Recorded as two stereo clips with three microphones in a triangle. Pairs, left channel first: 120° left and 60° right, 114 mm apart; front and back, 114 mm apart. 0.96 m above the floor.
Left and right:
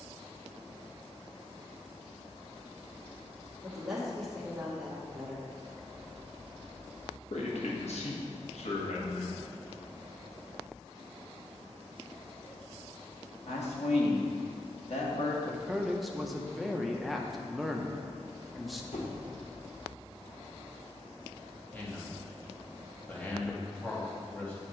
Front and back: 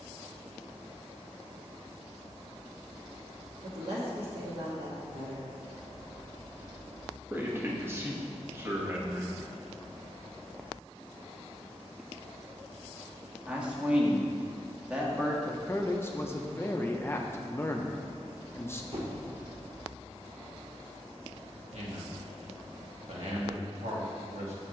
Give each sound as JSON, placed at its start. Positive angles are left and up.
{"t": 3.6, "sound": "a woman speaking", "azimuth_deg": -150, "distance_m": 1.4}
{"t": 7.3, "sound": "a man speaking", "azimuth_deg": 110, "distance_m": 1.1}
{"t": 13.5, "sound": "a man speaking", "azimuth_deg": 100, "distance_m": 1.4}
{"t": 15.4, "sound": "a man speaking", "azimuth_deg": 30, "distance_m": 0.6}
{"t": 18.9, "sound": "a squeak", "azimuth_deg": 140, "distance_m": 1.1}
{"t": 21.7, "sound": "a man speaking", "azimuth_deg": -165, "distance_m": 1.6}